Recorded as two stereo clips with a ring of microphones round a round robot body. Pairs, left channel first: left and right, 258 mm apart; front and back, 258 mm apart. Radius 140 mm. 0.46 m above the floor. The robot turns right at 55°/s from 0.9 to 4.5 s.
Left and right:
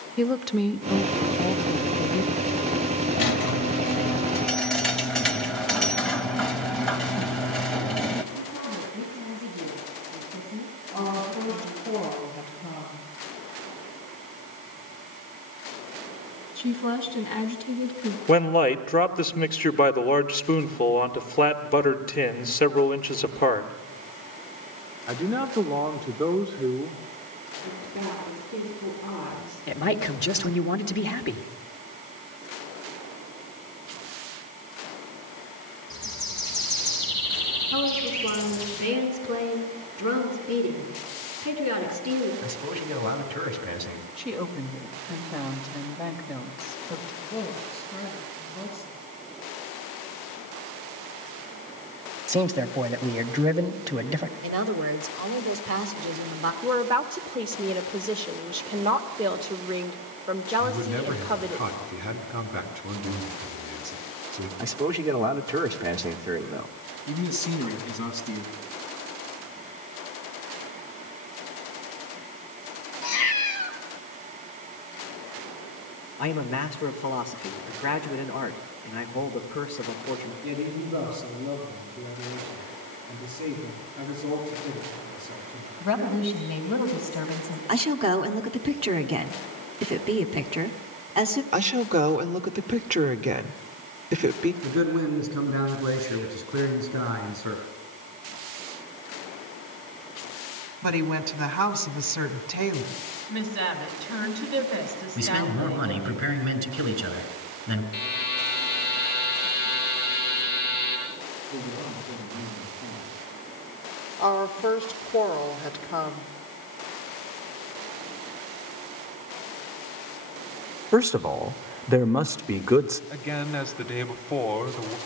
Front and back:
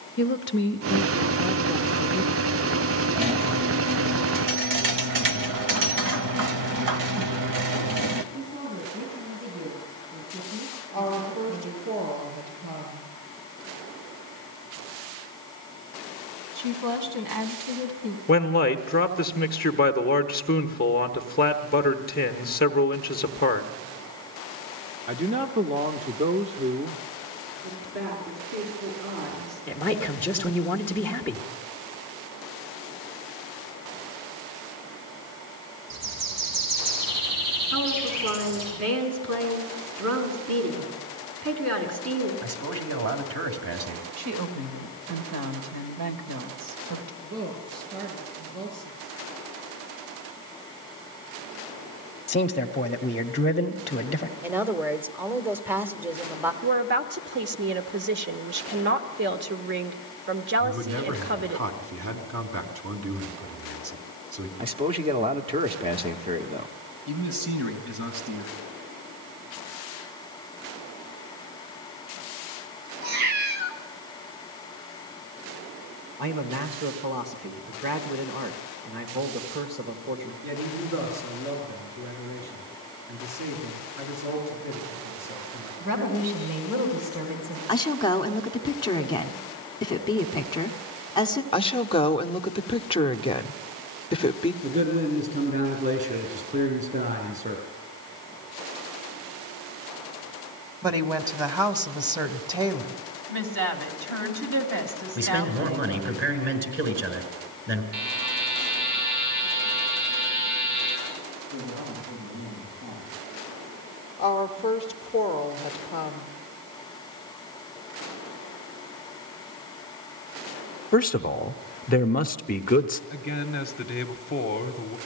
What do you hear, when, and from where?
0.2 s a woman speaking: straight ahead, 1.0 m; by 2.4 s 85° left, 1.0 m
3.1 s a squeak: 105° left, 1.1 m; by 8.2 s straight behind, 1.1 m
8.3 s a woman speaking: 130° right, 8.5 m
10.9 s a woman speaking: 175° left, 8.5 m
16.6 s a woman speaking: 160° left, 3.5 m
18.3 s a man speaking: 45° left, 1.1 m
25.1 s a man speaking: 150° right, 0.9 m
27.6 s a woman speaking: 150° right, 6 m
29.7 s a man speaking: 80° left, 1.5 m
35.9 s a bird: 170° left, 6 m
37.7 s a woman speaking: 155° right, 5.5 m
42.4 s a man speaking: 150° right, 3 m
44.2 s a woman speaking: straight behind, 2.0 m
47.2 s a woman speaking: 160° left, 7.5 m
52.3 s a man speaking: 30° right, 1.1 m
54.4 s a woman speaking: 100° right, 1.2 m
56.6 s a woman speaking: 155° right, 1.3 m
60.6 s a man speaking: 150° right, 3.5 m
64.6 s a man speaking: 150° right, 1.2 m
67.1 s a man speaking: 125° left, 4 m
73.0 s a cat meowing: 125° left, 1.0 m
76.2 s a man speaking: 130° left, 1.8 m
80.4 s a man speaking: 165° right, 8.5 m
85.8 s a woman speaking: 120° left, 3 m
87.7 s a woman speaking: 55° right, 1.4 m
91.5 s a woman speaking: 55° right, 0.8 m
94.6 s a man speaking: 120° right, 7 m
100.8 s a woman speaking: 110° right, 1.7 m
103.3 s a woman speaking: 140° right, 2.5 m
105.2 s a man speaking: 135° right, 5 m
107.9 s a buzzer: 150° left, 6 m
111.5 s a man speaking: 155° left, 9 m
114.2 s a woman speaking: 65° left, 1.6 m
120.9 s a man speaking: 20° right, 0.8 m
123.1 s a man speaking: 10° left, 1.2 m